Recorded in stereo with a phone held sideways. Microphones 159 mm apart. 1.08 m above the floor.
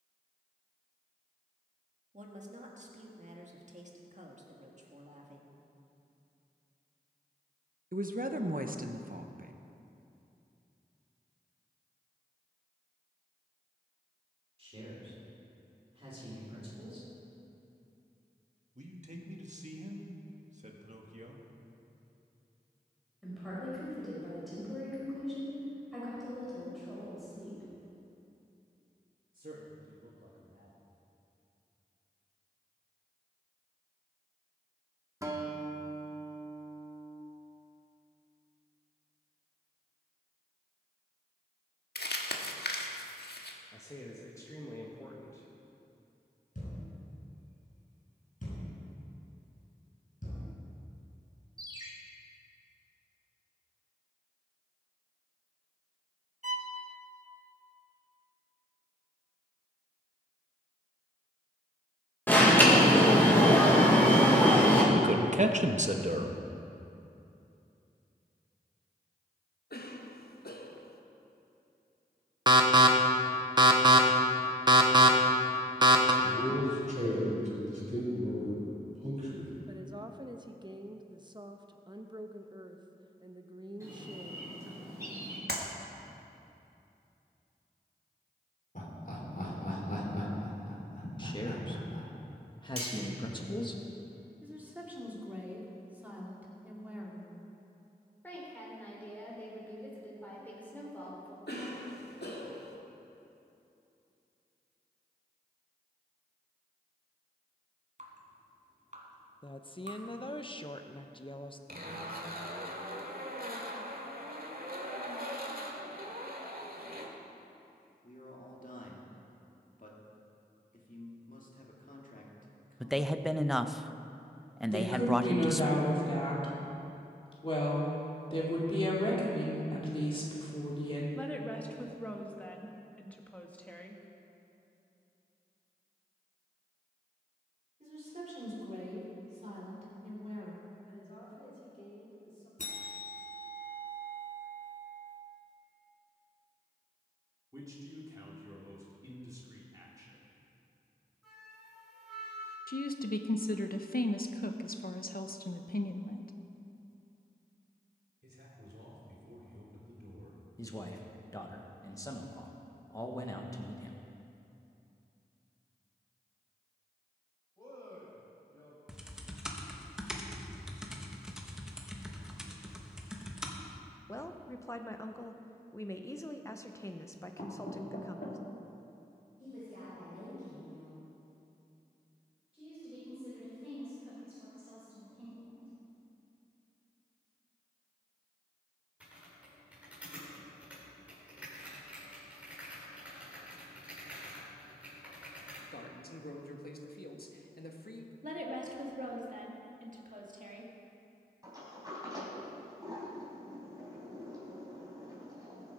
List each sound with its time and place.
2.1 s a woman speaking: 45° right (ahead or behind), 1.7 m
7.9 s a woman speaking: 60° right (ahead or behind), 0.8 m
14.6 s a man speaking: 35° right (ahead or behind), 4 m
18.8 s a man speaking: 45° right (ahead or behind), 1.6 m
23.2 s a woman speaking: centre (ahead or behind), 4.5 m
29.3 s a man speaking: 60° right (ahead or behind), 1.5 m
35.2 s a guitar: 20° right (ahead or behind), 1.5 m
42.0 s crumpling: 80° left, 1.2 m
43.7 s a man speaking: 20° left (ahead or behind), 1.2 m
46.5 s a thud: 50° left (ahead or behind), 5.5 m
51.6 s a ringtone: 25° right (ahead or behind), 1.8 m
56.4 s a violin: 50° right (ahead or behind), 0.9 m
62.3 s an alarm: 10° left (ahead or behind), 2 m
64.9 s a man speaking: 45° right (ahead or behind), 0.8 m
69.7 s a cough: 70° left (ahead or behind), 1.1 m
72.5 s an alarm: 25° right (ahead or behind), 1.0 m
76.2 s a man speaking: 45° right (ahead or behind), 5.5 m
79.7 s a woman speaking: 25° right (ahead or behind), 0.8 m
83.8 s a bird: 20° right (ahead or behind), 5.5 m
85.5 s a clap: 75° right (ahead or behind), 1.5 m
88.8 s laughter: 55° left (ahead or behind), 3 m
91.2 s a man speaking: 30° left (ahead or behind), 1.5 m
92.8 s cutlery clinking: 40° right (ahead or behind), 2.5 m
94.4 s a woman speaking: 10° right (ahead or behind), 2.5 m
98.2 s a woman speaking: 10° left (ahead or behind), 3.5 m
101.5 s a cough: 80° left, 2 m
108.0 s dripping: 50° right (ahead or behind), 1.7 m
109.4 s a woman speaking: 30° left (ahead or behind), 0.7 m
111.7 s a zipper: 65° right (ahead or behind), 1.7 m
118.0 s a man speaking: 55° left (ahead or behind), 2 m
122.8 s a man speaking: centre (ahead or behind), 0.5 m
124.7 s a woman speaking: 35° left (ahead or behind), 2.5 m
131.2 s a woman speaking: 10° left (ahead or behind), 1.4 m
137.8 s a woman speaking: 45° right (ahead or behind), 4.5 m
140.8 s a woman speaking: 35° left (ahead or behind), 4 m
142.6 s a bell: 50° left (ahead or behind), 2.0 m
147.5 s a man speaking: 20° right (ahead or behind), 3 m
151.2 s a flute: centre (ahead or behind), 3 m
152.7 s a woman speaking: 65° left (ahead or behind), 0.7 m
158.2 s a man speaking: 80° right, 3.5 m
160.6 s a man speaking: 20° left (ahead or behind), 1.3 m
167.6 s a man speaking: 20° left (ahead or behind), 4.5 m
168.9 s typing on a keyboard: 5° right (ahead or behind), 1.2 m
174.1 s a woman speaking: 20° left (ahead or behind), 0.7 m
177.4 s knocking: 65° left (ahead or behind), 2 m
179.4 s a woman speaking: 50° left (ahead or behind), 5 m
182.5 s a woman speaking: 10° right (ahead or behind), 5.5 m
189.0 s typing on a keyboard: 10° right (ahead or behind), 4 m
195.7 s a man speaking: 70° left (ahead or behind), 1.3 m
198.2 s a woman speaking: 50° right (ahead or behind), 1.9 m
201.4 s a sliding door: 25° right (ahead or behind), 3 m